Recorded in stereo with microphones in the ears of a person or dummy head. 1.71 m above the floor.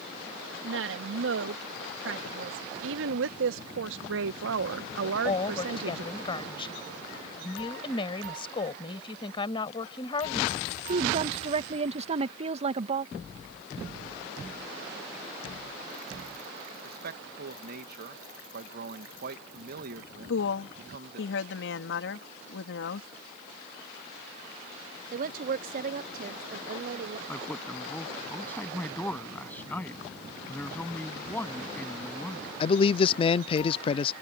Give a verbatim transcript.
not a mauve kind of this. Even with this coarse gray flour, a large All percentage of the garbage. You and Mary must scold me if you think I'm not working hard enough. Food dumped directly into stomach feels like a ball. Respectful of nature by growing quite familiar to it. Fool, he heard the man mutter with an oath. They went to work setting up tents and unloading. I put them both outside my door last night, and there's only one in the morning. I believe this man paid his predecessor.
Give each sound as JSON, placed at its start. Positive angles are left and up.
{"t": 0.6, "sound": "a woman speaking", "side_deg": -85}
{"t": 2.8, "sound": "a woman speaking", "side_deg": -75}
{"t": 5.0, "sound": "a woman speaking", "side_deg": 35}
{"t": 10.9, "sound": "a woman speaking", "side_deg": -25}
{"t": 16.8, "sound": "a man speaking", "side_deg": -45}
{"t": 20.3, "sound": "a woman speaking", "side_deg": 80}
{"t": 25.1, "sound": "a woman speaking", "side_deg": -55}
{"t": 27.3, "sound": "a man speaking", "side_deg": 15}
{"t": 32.6, "sound": "a man speaking", "side_deg": 30}